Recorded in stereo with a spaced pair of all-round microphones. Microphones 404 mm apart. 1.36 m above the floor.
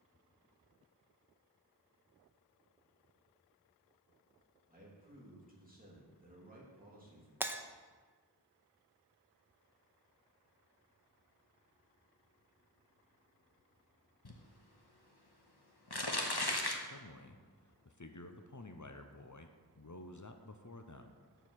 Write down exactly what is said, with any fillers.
I approve to the Senate that a right policy for Suddenly, the figure of the Pony Rider boy rose up before them.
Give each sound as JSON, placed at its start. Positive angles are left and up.
{"t": 4.7, "sound": "a man speaking", "side_deg": -20, "distance_m": 2.5}
{"t": 7.4, "sound": "breaking glass", "side_deg": -5, "distance_m": 0.6}
{"t": 14.2, "sound": "crumpling", "side_deg": 70, "distance_m": 1.0}
{"t": 16.9, "sound": "a man speaking", "side_deg": 45, "distance_m": 0.7}